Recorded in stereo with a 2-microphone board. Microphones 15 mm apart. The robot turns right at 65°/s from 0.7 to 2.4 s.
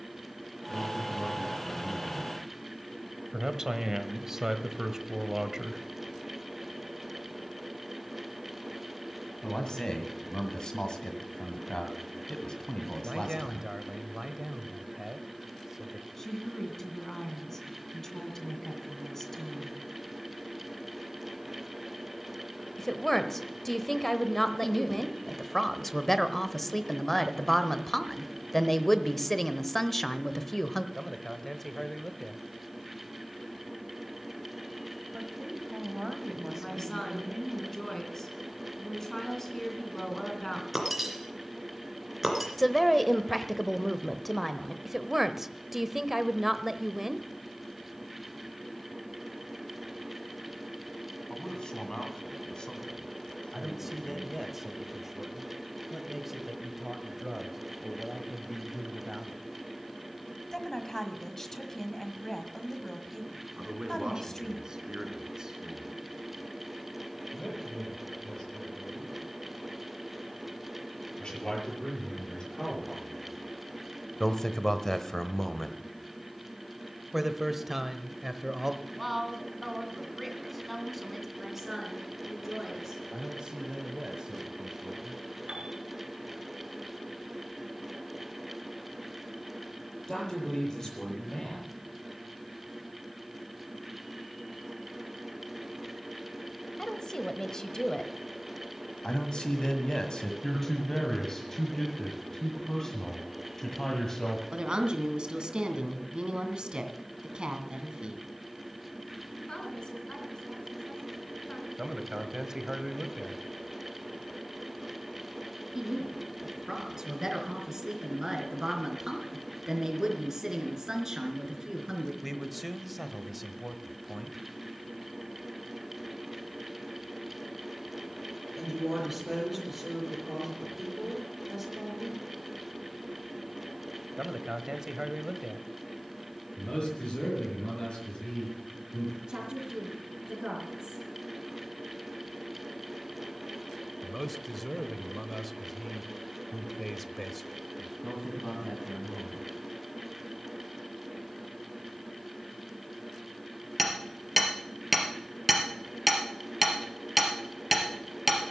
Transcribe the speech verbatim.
Perhaps I am, sighed the first floor lodger. Oh, I say, murmured a small skip from the crowd. It was twenty bullets last time. Lie down, darling, lie down, my pet, said the... She hurried to her irons and tried to make up for lost time. If it works, do you think I would not let you in? That the frogs were better off asleep in the mud at the bottom of the pond than they would be sitting in the sunshine with a few hunk... Some of the contents he hardly looked at. But think how hard it must be. My son, with Joyce. Your trials here below are about... It's a very impracticable movement, to my mind. If it weren't, do you think I would not let you in? I would have swum out with something. I don't see that yet, said the first floor. What makes it that you taught me drugs, or what I can be doing about it? Stepan Arkadyevitch took in and read a liberal paper. On the way to Washington, spirited slowly. Naturally, yes, dear lady. I should like to bring you next power plant. Don't think about that for a moment. For the first time, after all... Walls are floored with brick, stone, cement. My son, Joyce. I don't see that yet, said the first worker. Doctor believes this worthy man. I don't see what makes you do it. I don't see them yet, said... You're too various, too gifted, too personal, to tie yourself... Mother Anjanou was still standing, leaning on her stick, the cat at her feet. Some of the contents he hardly looked at. He knew that the frogs were better off asleep in the mud at the bottom of the pond than they would be sitting in the sunshine with a few hungry... We would soon settle this important point. And you are disposed to serve the cause of the people? asked Bobby. Some of the contents he hardly looked at. The most deserving among us was he who... Chapter three. The Goths. The most deserving among us was he who plays best. Don't think about that for a moment.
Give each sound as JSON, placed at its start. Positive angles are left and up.
{"t": 0.7, "sound": "a man speaking", "azimuth_deg": -65, "distance_m": 5.0}
{"t": 3.3, "sound": "a man speaking", "side_deg": -30, "distance_m": 1.3}
{"t": 9.4, "sound": "a man speaking", "side_deg": 55, "distance_m": 1.9}
{"t": 13.0, "sound": "a man speaking", "side_deg": -30, "distance_m": 0.9}
{"t": 16.2, "sound": "a woman speaking", "side_deg": 25, "distance_m": 2.5}
{"t": 22.8, "sound": "a woman speaking", "side_deg": 20, "distance_m": 1.1}
{"t": 24.6, "sound": "a woman speaking", "side_deg": 15, "distance_m": 0.9}
{"t": 30.9, "sound": "a man speaking", "side_deg": 15, "distance_m": 0.9}
{"t": 35.1, "sound": "a woman speaking", "side_deg": -20, "distance_m": 2.0}
{"t": 36.6, "sound": "a woman speaking", "side_deg": 30, "distance_m": 3.0}
{"t": 40.7, "sound": "breaking glass", "side_deg": -10, "distance_m": 3.0}
{"t": 42.6, "sound": "a woman speaking", "side_deg": 10, "distance_m": 0.9}
{"t": 44.9, "sound": "a woman speaking", "side_deg": -15, "distance_m": 0.9}
{"t": 51.3, "sound": "a man speaking", "side_deg": 55, "distance_m": 2.5}
{"t": 53.5, "sound": "a man speaking", "side_deg": -10, "distance_m": 1.4}
{"t": 60.5, "sound": "a woman speaking", "side_deg": 25, "distance_m": 1.6}
{"t": 63.6, "sound": "a man speaking", "side_deg": -40, "distance_m": 3.0}
{"t": 67.3, "sound": "a man speaking", "side_deg": 35, "distance_m": 8.5}
{"t": 71.2, "sound": "a man speaking", "side_deg": 55, "distance_m": 7.0}
{"t": 74.2, "sound": "a man speaking", "side_deg": 25, "distance_m": 1.1}
{"t": 77.1, "sound": "a man speaking", "side_deg": -15, "distance_m": 1.2}
{"t": 78.9, "sound": "a woman speaking", "side_deg": -5, "distance_m": 2.5}
{"t": 81.4, "sound": "a woman speaking", "side_deg": -15, "distance_m": 5.0}
{"t": 83.1, "sound": "a man speaking", "side_deg": -50, "distance_m": 1.4}
{"t": 85.5, "sound": "a piano", "side_deg": -65, "distance_m": 3.5}
{"t": 90.1, "sound": "a man speaking", "side_deg": 35, "distance_m": 8.5}
{"t": 96.8, "sound": "a woman speaking", "side_deg": 40, "distance_m": 1.4}
{"t": 99.0, "sound": "a man speaking", "side_deg": 60, "distance_m": 1.7}
{"t": 100.4, "sound": "a man speaking", "side_deg": 25, "distance_m": 1.7}
{"t": 104.5, "sound": "a woman speaking", "side_deg": -65, "distance_m": 2.5}
{"t": 109.3, "sound": "a woman speaking", "side_deg": 65, "distance_m": 3.5}
{"t": 111.8, "sound": "a man speaking", "side_deg": -40, "distance_m": 1.5}
{"t": 115.8, "sound": "a woman speaking", "side_deg": -30, "distance_m": 3.5}
{"t": 122.2, "sound": "a man speaking", "side_deg": 0, "distance_m": 1.1}
{"t": 128.6, "sound": "a woman speaking", "side_deg": -20, "distance_m": 5.5}
{"t": 134.2, "sound": "a man speaking", "side_deg": -40, "distance_m": 1.1}
{"t": 136.6, "sound": "a man speaking", "side_deg": 60, "distance_m": 6.0}
{"t": 139.3, "sound": "a woman speaking", "side_deg": -50, "distance_m": 4.0}
{"t": 144.0, "sound": "a man speaking", "side_deg": 5, "distance_m": 0.9}
{"t": 148.0, "sound": "a man speaking", "side_deg": -5, "distance_m": 3.0}
{"t": 153.8, "sound": "hammering", "side_deg": 0, "distance_m": 3.0}